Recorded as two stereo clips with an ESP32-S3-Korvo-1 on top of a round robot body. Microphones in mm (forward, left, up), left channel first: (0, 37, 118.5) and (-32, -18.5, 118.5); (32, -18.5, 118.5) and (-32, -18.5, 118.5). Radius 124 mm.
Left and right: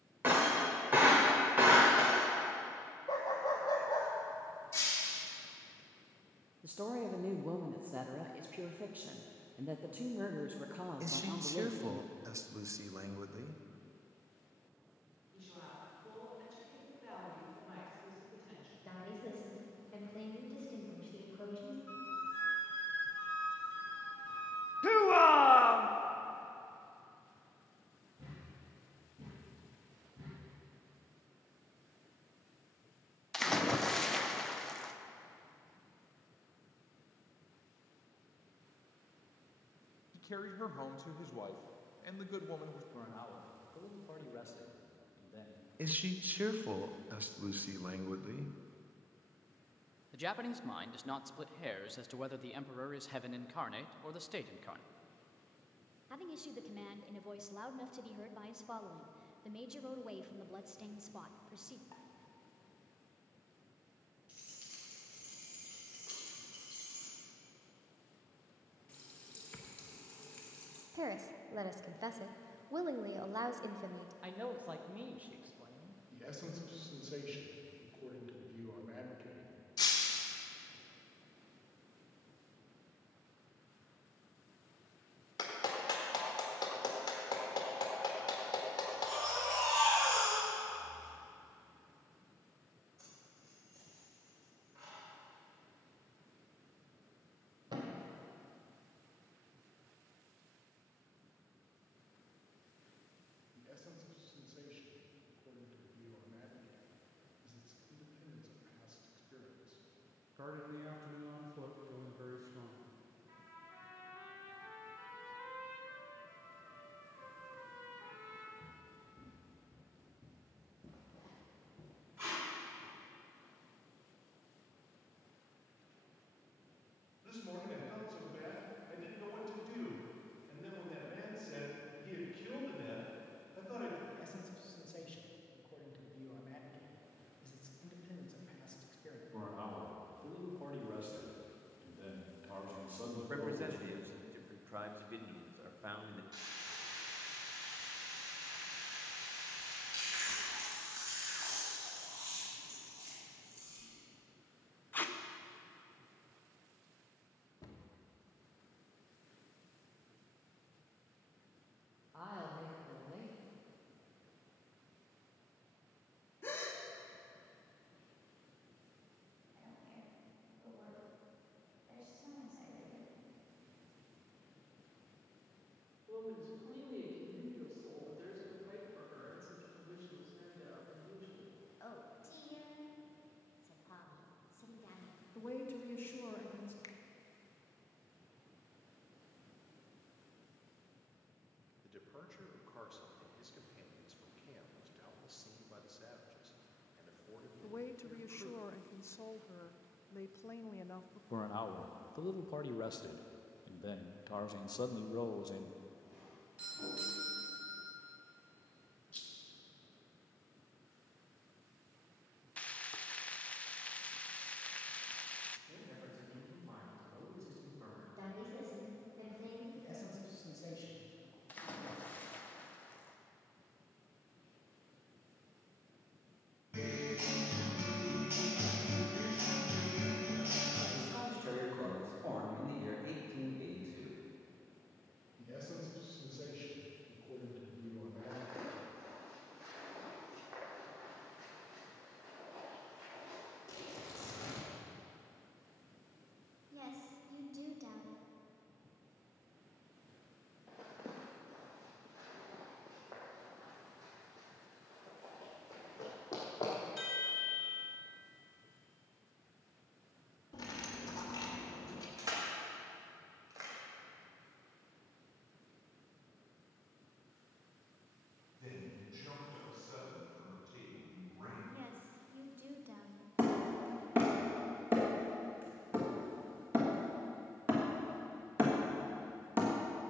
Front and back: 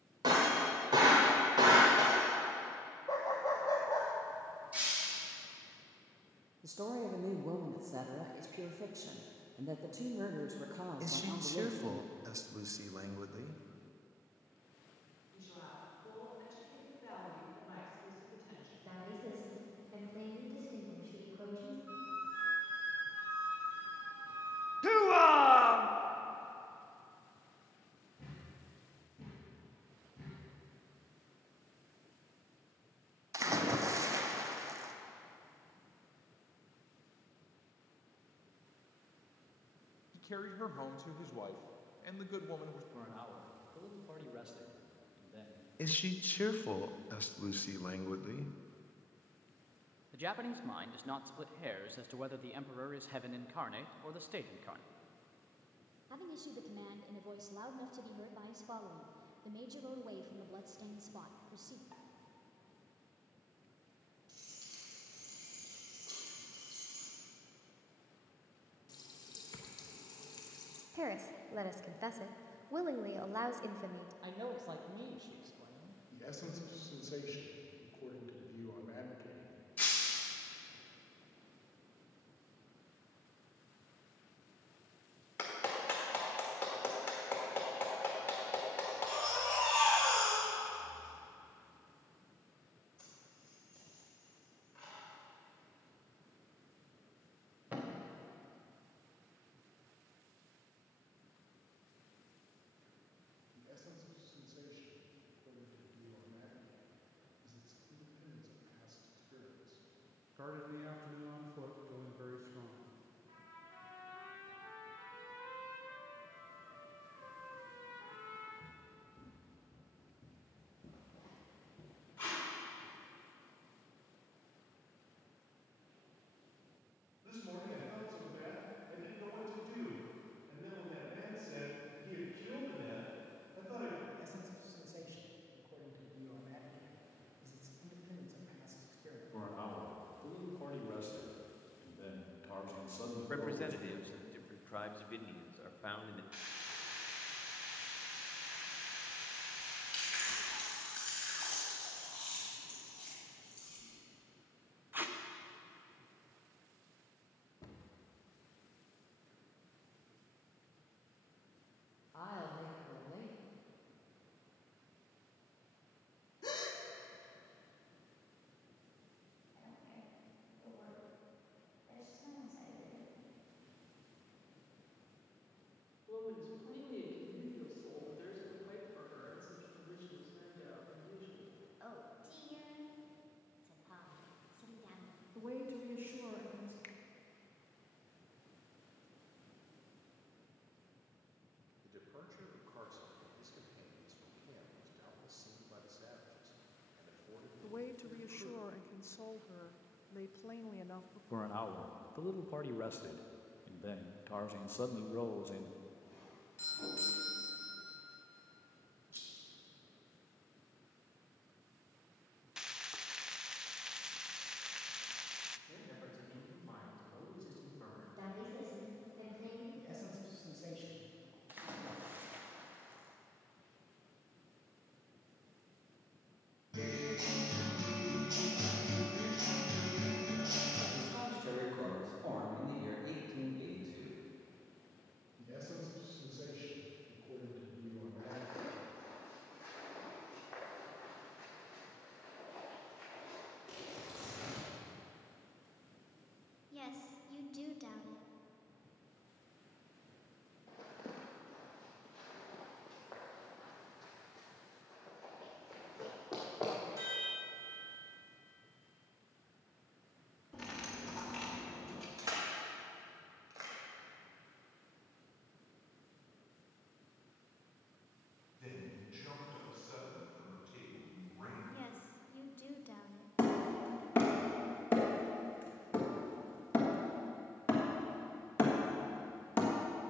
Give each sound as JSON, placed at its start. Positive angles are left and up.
{"t": 0.2, "sound": "breaking glass", "azimuth_deg": 180, "distance_m": 1.2}
{"t": 3.1, "sound": "a dog barking", "azimuth_deg": 45, "distance_m": 0.6}
{"t": 4.7, "sound": "breaking glass", "azimuth_deg": 110, "distance_m": 1.7}
{"t": 6.6, "sound": "a woman speaking", "azimuth_deg": 180, "distance_m": 0.7}
{"t": 11.0, "sound": "a man speaking", "azimuth_deg": -150, "distance_m": 0.8}
{"t": 15.3, "sound": "a woman speaking", "azimuth_deg": -55, "distance_m": 3.0}
{"t": 18.9, "sound": "a woman speaking", "azimuth_deg": 135, "distance_m": 4.0}
{"t": 21.9, "sound": "a flute", "azimuth_deg": 120, "distance_m": 1.8}
{"t": 24.8, "sound": "a shout", "azimuth_deg": 65, "distance_m": 0.7}
{"t": 28.2, "sound": "a thud", "azimuth_deg": -80, "distance_m": 4.5}
{"t": 33.3, "sound": "a splash", "azimuth_deg": 145, "distance_m": 0.8}
{"t": 40.1, "sound": "a man speaking", "azimuth_deg": 35, "distance_m": 0.6}
{"t": 42.9, "sound": "a man speaking", "azimuth_deg": 105, "distance_m": 1.3}
{"t": 45.8, "sound": "a man speaking", "azimuth_deg": -60, "distance_m": 0.6}
{"t": 50.1, "sound": "a man speaking", "azimuth_deg": 150, "distance_m": 0.6}
{"t": 56.1, "sound": "a woman speaking", "azimuth_deg": 160, "distance_m": 0.7}
{"t": 61.9, "sound": "a pop", "azimuth_deg": 110, "distance_m": 0.8}
{"t": 64.3, "sound": "keys jangling", "azimuth_deg": 170, "distance_m": 3.0}
{"t": 68.9, "sound": "a running tap", "azimuth_deg": -10, "distance_m": 0.8}
{"t": 70.9, "sound": "a woman speaking", "azimuth_deg": -140, "distance_m": 0.6}
{"t": 74.2, "sound": "a man speaking", "azimuth_deg": 175, "distance_m": 0.8}
{"t": 76.1, "sound": "a man speaking", "azimuth_deg": -40, "distance_m": 1.7}
{"t": 79.8, "sound": "breaking glass", "azimuth_deg": 70, "distance_m": 0.6}
{"t": 85.4, "sound": "a clap", "azimuth_deg": 65, "distance_m": 1.2}
{"t": 88.8, "sound": "a baby crying", "azimuth_deg": -75, "distance_m": 4.5}
{"t": 93.0, "sound": "keys jangling", "azimuth_deg": -75, "distance_m": 4.5}
{"t": 97.7, "sound": "a thud", "azimuth_deg": -115, "distance_m": 0.9}
{"t": 103.5, "sound": "a man speaking", "azimuth_deg": 165, "distance_m": 2.0}
{"t": 110.4, "sound": "a man speaking", "azimuth_deg": -140, "distance_m": 1.0}
{"t": 113.3, "sound": "a trumpet", "azimuth_deg": -175, "distance_m": 3.0}
{"t": 118.6, "sound": "running footsteps", "azimuth_deg": -55, "distance_m": 3.0}
{"t": 122.2, "sound": "tape being pulled", "azimuth_deg": -65, "distance_m": 3.0}
{"t": 127.2, "sound": "a man speaking", "azimuth_deg": 145, "distance_m": 4.5}
{"t": 134.1, "sound": "a man speaking", "azimuth_deg": 135, "distance_m": 2.0}
{"t": 139.3, "sound": "a man speaking", "azimuth_deg": -55, "distance_m": 2.5}
{"t": 143.3, "sound": "a man speaking", "azimuth_deg": -65, "distance_m": 0.8}
{"t": 146.3, "sound": "frying", "azimuth_deg": -110, "distance_m": 2.0}
{"t": 149.6, "sound": "chewing", "azimuth_deg": -70, "distance_m": 2.5}
{"t": 154.9, "sound": "tape being pulled", "azimuth_deg": 120, "distance_m": 0.7}
{"t": 157.6, "sound": "a cupboard door", "azimuth_deg": 35, "distance_m": 0.9}
{"t": 162.1, "sound": "a woman speaking", "azimuth_deg": -45, "distance_m": 1.1}
{"t": 166.4, "sound": "a gasp", "azimuth_deg": 0, "distance_m": 0.8}
{"t": 169.6, "sound": "a woman speaking", "azimuth_deg": -55, "distance_m": 4.5}
{"t": 176.1, "sound": "a woman speaking", "azimuth_deg": -65, "distance_m": 4.5}
{"t": 181.8, "sound": "a woman speaking", "azimuth_deg": 105, "distance_m": 1.4}
{"t": 185.3, "sound": "a woman speaking", "azimuth_deg": 120, "distance_m": 1.4}
{"t": 186.8, "sound": "a finger snap", "azimuth_deg": 60, "distance_m": 0.7}
{"t": 191.8, "sound": "a man speaking", "azimuth_deg": 155, "distance_m": 1.6}
{"t": 197.6, "sound": "a woman speaking", "azimuth_deg": 30, "distance_m": 0.5}
{"t": 201.3, "sound": "a man speaking", "azimuth_deg": 55, "distance_m": 0.6}
{"t": 206.0, "sound": "a doorbell", "azimuth_deg": -55, "distance_m": 4.5}
{"t": 209.1, "sound": "a rattle", "azimuth_deg": 130, "distance_m": 1.5}
{"t": 212.6, "sound": "frying", "azimuth_deg": 110, "distance_m": 0.5}
{"t": 215.7, "sound": "a man speaking", "azimuth_deg": -70, "distance_m": 3.5}
{"t": 218.2, "sound": "a woman speaking", "azimuth_deg": -150, "distance_m": 3.0}
{"t": 219.8, "sound": "a man speaking", "azimuth_deg": 95, "distance_m": 3.0}
{"t": 221.5, "sound": "a splash", "azimuth_deg": 120, "distance_m": 1.0}
{"t": 226.7, "sound": "a guitar", "azimuth_deg": -175, "distance_m": 4.0}
{"t": 230.9, "sound": "a man speaking", "azimuth_deg": -170, "distance_m": 2.5}
{"t": 235.4, "sound": "a man speaking", "azimuth_deg": 150, "distance_m": 3.5}
{"t": 238.2, "sound": "footsteps", "azimuth_deg": -55, "distance_m": 3.0}
{"t": 243.7, "sound": "tearing paper", "azimuth_deg": 100, "distance_m": 1.5}
{"t": 246.7, "sound": "a woman speaking", "azimuth_deg": -85, "distance_m": 1.3}
{"t": 250.7, "sound": "footsteps", "azimuth_deg": -30, "distance_m": 1.2}
{"t": 255.4, "sound": "running footsteps", "azimuth_deg": 100, "distance_m": 2.5}
{"t": 257.0, "sound": "a chime", "azimuth_deg": 155, "distance_m": 5.0}
{"t": 260.5, "sound": "cutlery clinking", "azimuth_deg": 85, "distance_m": 1.2}
{"t": 262.2, "sound": "crushing", "azimuth_deg": -150, "distance_m": 2.0}
{"t": 268.6, "sound": "a man speaking", "azimuth_deg": -105, "distance_m": 5.0}
{"t": 271.7, "sound": "a woman speaking", "azimuth_deg": -60, "distance_m": 0.7}
{"t": 273.4, "sound": "hammering", "azimuth_deg": -60, "distance_m": 1.6}